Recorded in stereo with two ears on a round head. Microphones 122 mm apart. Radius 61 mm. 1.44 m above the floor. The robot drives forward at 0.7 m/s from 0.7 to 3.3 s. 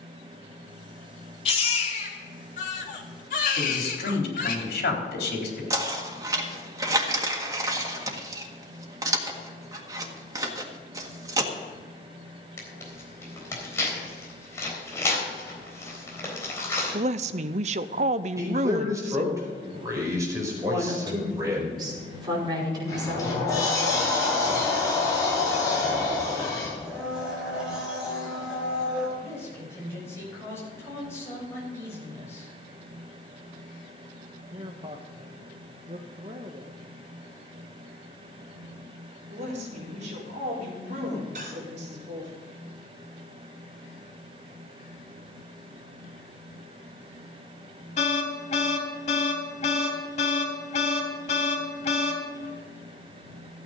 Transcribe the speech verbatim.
It was a strange kind of shock that she experienced. Bless me, we shall all be he ruined. His throat, raised his voice, and read. Von Ragged himself. This contingency caused Todd some uneasiness. Here, Papa. Look through. Bless me, we shall all be ruined, said Missus Wolf.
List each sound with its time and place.
1.4 s a baby crying: 45° left (ahead or behind), 3 m; by 4.6 s 70° left (ahead or behind), 2 m
3.6 s a man speaking: 80° left, 4 m
5.7 s knocking: 25° right (ahead or behind), 1.6 m
12.6 s tearing paper: 20° left (ahead or behind), 4 m
16.9 s a woman speaking: 50° right (ahead or behind), 0.5 m
18.4 s a man speaking: 25° right (ahead or behind), 5 m
20.6 s a woman speaking: 30° right (ahead or behind), 5 m
22.9 s a sliding door: 25° left (ahead or behind), 6.5 m
26.8 s a blender: 5° right (ahead or behind), 5 m
29.2 s a man speaking: 20° left (ahead or behind), 7 m
34.5 s a man speaking: 35° right (ahead or behind), 1.1 m
39.3 s a woman speaking: 55° right (ahead or behind), 4.5 m
41.4 s cutlery clinking: 60° right (ahead or behind), 6 m
48.0 s an alarm: 55° left (ahead or behind), 2.5 m